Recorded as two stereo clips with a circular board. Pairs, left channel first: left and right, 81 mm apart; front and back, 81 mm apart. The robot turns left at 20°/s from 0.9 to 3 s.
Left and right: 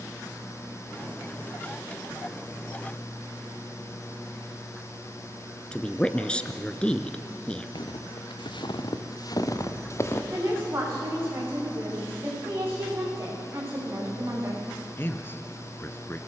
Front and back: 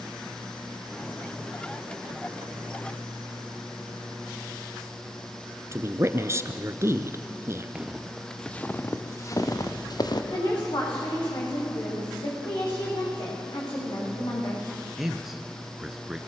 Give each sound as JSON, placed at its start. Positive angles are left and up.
{"t": 5.7, "sound": "a woman speaking", "azimuth_deg": 160, "distance_m": 1.3}
{"t": 7.8, "sound": "footsteps", "azimuth_deg": 105, "distance_m": 1.7}
{"t": 10.3, "sound": "a woman speaking", "azimuth_deg": -30, "distance_m": 9.5}
{"t": 15.0, "sound": "a man speaking", "azimuth_deg": 100, "distance_m": 1.2}